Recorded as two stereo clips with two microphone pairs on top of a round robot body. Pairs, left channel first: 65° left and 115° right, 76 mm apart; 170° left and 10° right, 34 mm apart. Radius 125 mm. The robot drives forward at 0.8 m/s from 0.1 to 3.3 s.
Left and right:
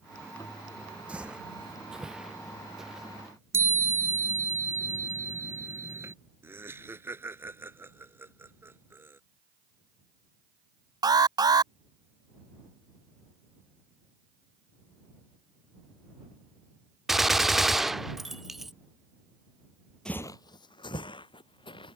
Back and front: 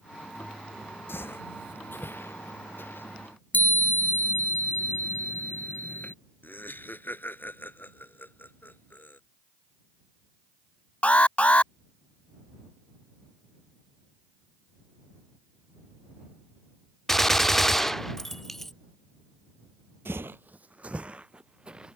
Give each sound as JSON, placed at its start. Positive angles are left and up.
{"t": 1.1, "sound": "footsteps", "azimuth_deg": 170}
{"t": 3.5, "sound": "a chime", "azimuth_deg": -170}
{"t": 6.4, "sound": "laughter", "azimuth_deg": -175}
{"t": 11.0, "sound": "an alarm", "azimuth_deg": -145}
{"t": 17.1, "sound": "a gunshot", "azimuth_deg": 155}
{"t": 20.1, "sound": "footsteps", "azimuth_deg": -20}